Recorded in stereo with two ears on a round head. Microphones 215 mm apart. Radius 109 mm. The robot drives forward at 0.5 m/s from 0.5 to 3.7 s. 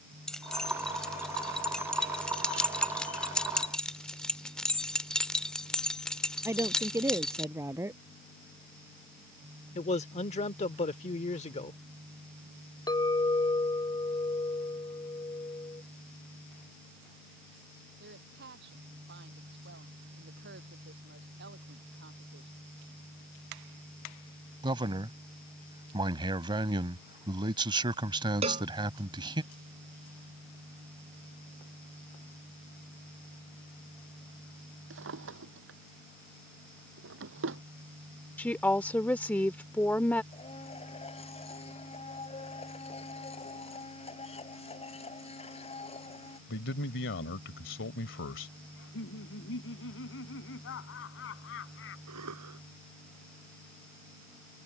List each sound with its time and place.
0.3 s keys jangling: centre (ahead or behind); by 7.5 s 5° left (ahead or behind)
6.5 s a woman speaking: 10° right (ahead or behind)
9.8 s a man speaking: 30° left (ahead or behind)
12.9 s a clink: 15° left (ahead or behind)
18.0 s a woman speaking: 45° right (ahead or behind)
24.6 s a man speaking: 20° right (ahead or behind)
28.4 s a cowbell: 25° right (ahead or behind)
34.9 s a drawer: 60° right (ahead or behind)
38.4 s a woman speaking: 5° left (ahead or behind)
40.3 s a blender: 30° left (ahead or behind)
46.5 s a man speaking: 55° left (ahead or behind)
48.8 s laughter: 60° left (ahead or behind)
52.1 s a cough: 80° right